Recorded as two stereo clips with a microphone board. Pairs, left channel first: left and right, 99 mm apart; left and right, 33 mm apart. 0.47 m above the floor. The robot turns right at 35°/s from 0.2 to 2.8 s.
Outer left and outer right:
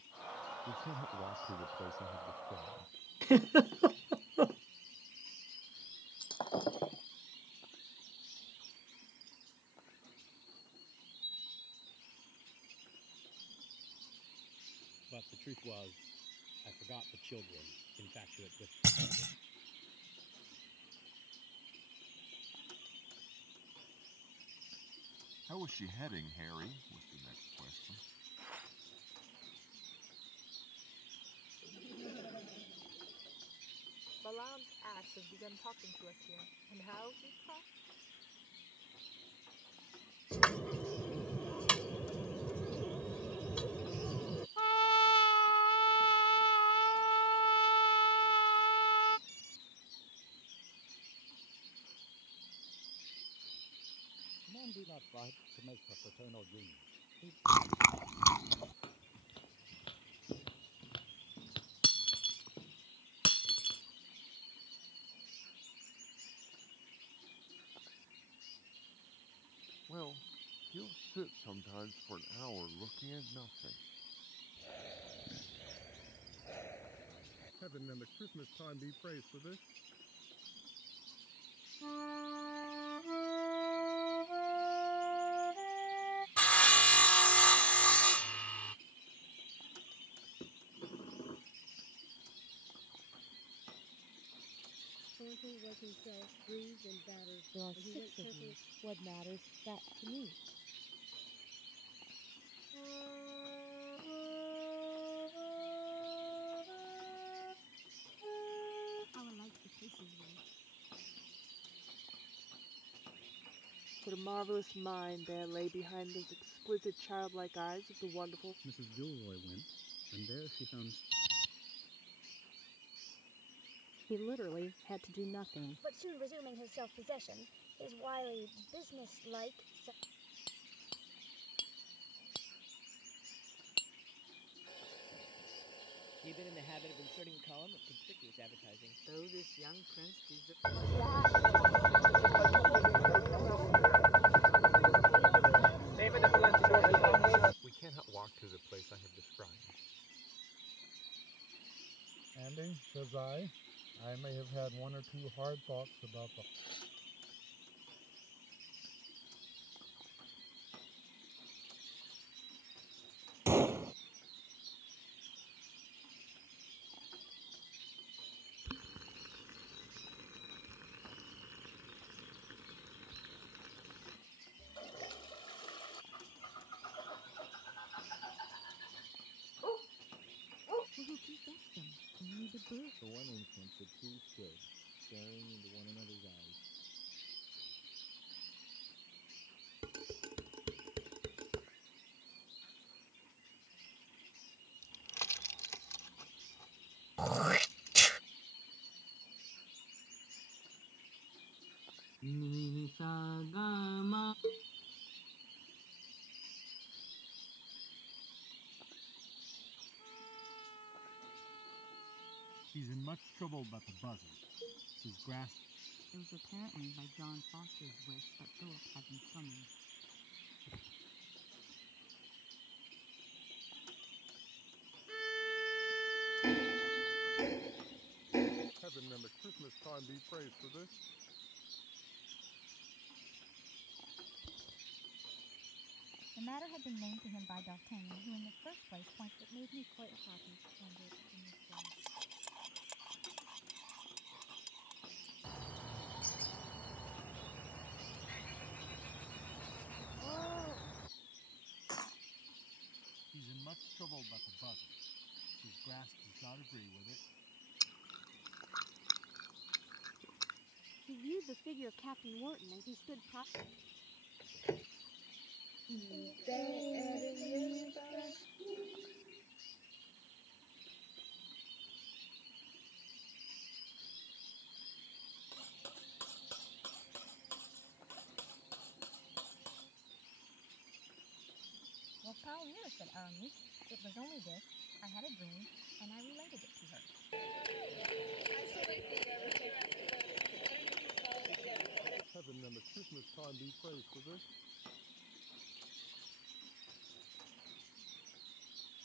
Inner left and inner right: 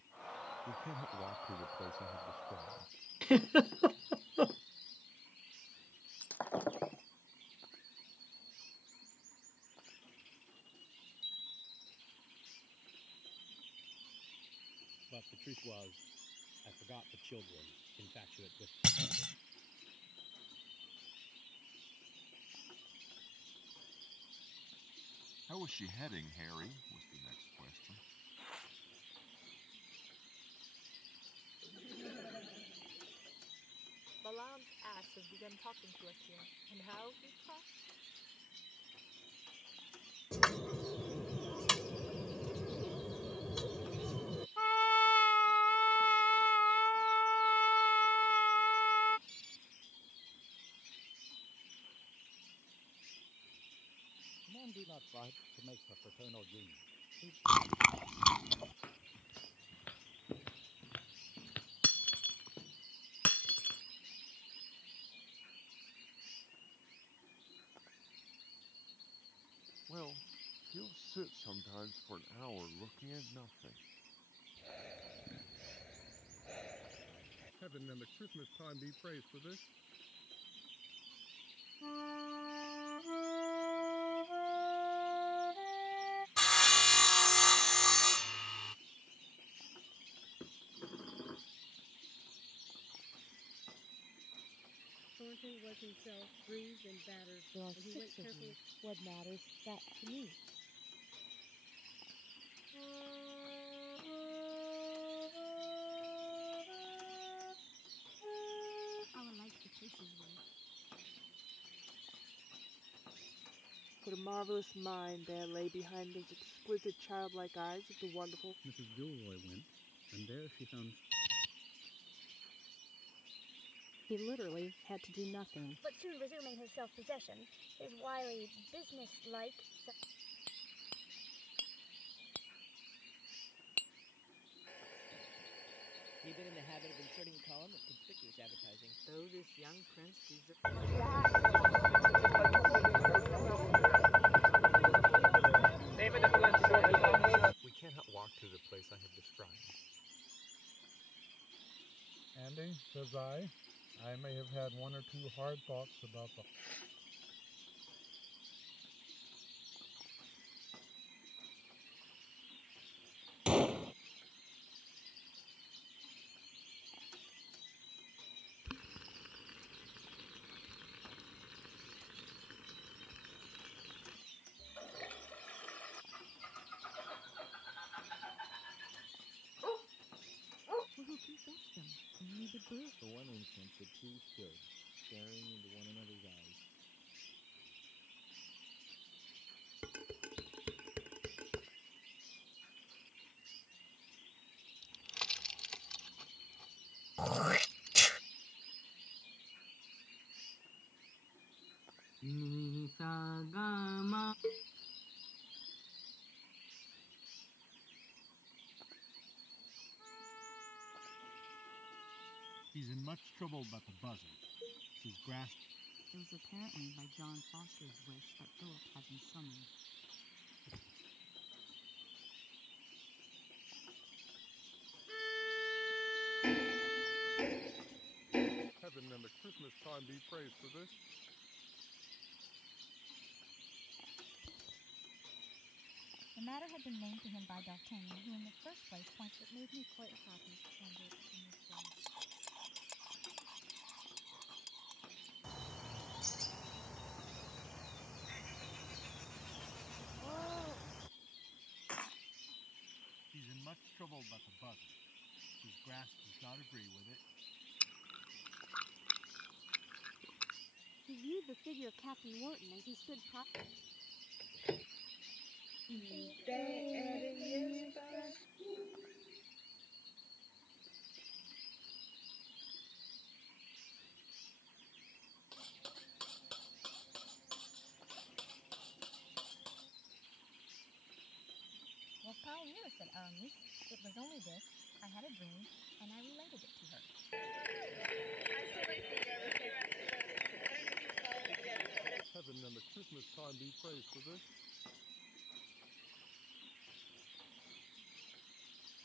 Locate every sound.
0.7 s a man speaking: 85° right; by 2.9 s 10° right
3.2 s a giggle: 30° right (ahead or behind)
6.2 s breaking glass: 65° left (ahead or behind)
11.2 s a chime: 15° right (ahead or behind)
15.1 s a man speaking: 5° right (ahead or behind)
18.8 s a clunk: 30° right (ahead or behind)
25.5 s a man speaking: 30° right (ahead or behind)
28.4 s tearing paper: 20° right (ahead or behind)
31.6 s laughter: 60° left (ahead or behind)
34.2 s a woman speaking: 25° left (ahead or behind)
40.3 s a pop: 15° left (ahead or behind)
44.6 s a trumpet: 75° left (ahead or behind)
49.3 s an alarm: 25° left (ahead or behind)
54.5 s a man speaking: 65° left (ahead or behind)
57.5 s chewing: 35° left (ahead or behind)
58.8 s footsteps: 75° left (ahead or behind); by 62.8 s 60° left (ahead or behind)
61.8 s breaking glass: 75° left (ahead or behind)
69.9 s a man speaking: 15° left (ahead or behind)
74.6 s breathing: 25° left (ahead or behind)
77.6 s a man speaking: 35° left (ahead or behind)
81.8 s a flute: 10° left (ahead or behind)
86.4 s sawing: 15° left (ahead or behind)
90.4 s dishes clattering: 80° left
95.2 s a woman speaking: 80° left
97.5 s a woman speaking: 5° right (ahead or behind)
102.7 s a flute: 25° left (ahead or behind)
109.2 s a woman speaking: 40° left (ahead or behind)
114.1 s a woman speaking: 5° right (ahead or behind)
118.6 s a man speaking: 35° left (ahead or behind)
121.1 s an alarm: 65° left (ahead or behind)
124.1 s a woman speaking: 25° left (ahead or behind)
125.8 s a woman speaking: 60° right (ahead or behind)
130.0 s hammering: 65° left (ahead or behind)
134.7 s a hair dryer: 60° left (ahead or behind)
136.2 s a man speaking: centre (ahead or behind)
139.1 s a woman speaking: 25° right (ahead or behind)
140.6 s tapping: 40° left (ahead or behind)
147.6 s a man speaking: 15° left (ahead or behind)
152.3 s a man speaking: 55° right (ahead or behind)
156.5 s tearing paper: 60° left (ahead or behind)
163.5 s a gunshot: 30° right (ahead or behind)
168.7 s boiling: 30° right (ahead or behind)
174.6 s a toilet flushing: 65° left (ahead or behind)
176.1 s a squeak: 50° left (ahead or behind)
179.6 s a dog barking: 85° left
181.0 s a woman speaking: 35° left (ahead or behind)
183.0 s a man speaking: 60° left (ahead or behind)
189.8 s dishes clattering: 65° right (ahead or behind)
194.8 s a pop: 30° left (ahead or behind)
197.2 s throat clearing: centre (ahead or behind)
202.2 s singing: 70° left (ahead or behind)
204.4 s a cowbell: 70° left (ahead or behind)
210.0 s a trumpet: 85° left
212.7 s a man speaking: 30° left (ahead or behind)
214.6 s a cowbell: 80° left
216.1 s a woman speaking: 25° right (ahead or behind)
220.7 s tearing paper: 20° left (ahead or behind)
225.1 s a violin: 5° right (ahead or behind)
226.4 s ticking: 35° left (ahead or behind)
228.8 s a man speaking: 40° left (ahead or behind)
234.4 s boiling: 10° right (ahead or behind)
236.4 s a woman speaking: 20° left (ahead or behind)
239.4 s a woman speaking: 30° left (ahead or behind)
241.7 s cutlery clinking: 10° right (ahead or behind)
245.4 s a bird: 15° left (ahead or behind)
250.2 s a scream: 25° left (ahead or behind)
251.9 s a dropped coin: 45° left (ahead or behind)
253.3 s a man speaking: 60° left (ahead or behind)
257.8 s chewing: 45° left (ahead or behind)
261.1 s a woman speaking: 15° left (ahead or behind)
263.5 s a microwave: 30° left (ahead or behind)
265.9 s singing: 40° left (ahead or behind)
268.6 s a shout: 20° right (ahead or behind)
275.5 s cutlery clinking: 25° left (ahead or behind)
282.2 s a woman speaking: 15° left (ahead or behind)
287.3 s a clap: 70° left (ahead or behind)
292.3 s a man speaking: 70° left (ahead or behind)